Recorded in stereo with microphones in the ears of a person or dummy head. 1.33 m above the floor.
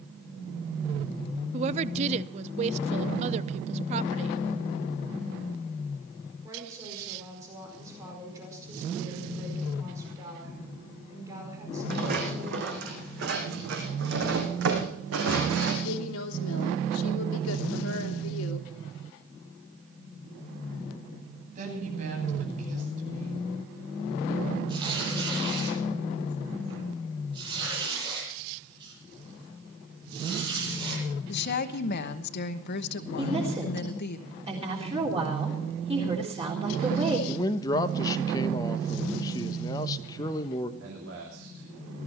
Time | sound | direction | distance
1.5 | a woman speaking | 40° right (ahead or behind) | 0.7 m
6.4 | a woman speaking | 20° right (ahead or behind) | 5 m
11.9 | footsteps | 60° right (ahead or behind) | 4.5 m
15.8 | a woman speaking | 85° left | 2.5 m
21.6 | a woman speaking | 45° right (ahead or behind) | 9.5 m
24.7 | tearing paper | 25° right (ahead or behind) | 9 m
31.3 | a woman speaking | 60° left (ahead or behind) | 1.1 m
33.2 | a woman speaking | 30° right (ahead or behind) | 3.5 m
37.3 | a man speaking | 25° left (ahead or behind) | 1.0 m
40.8 | a man speaking | 85° right | 3 m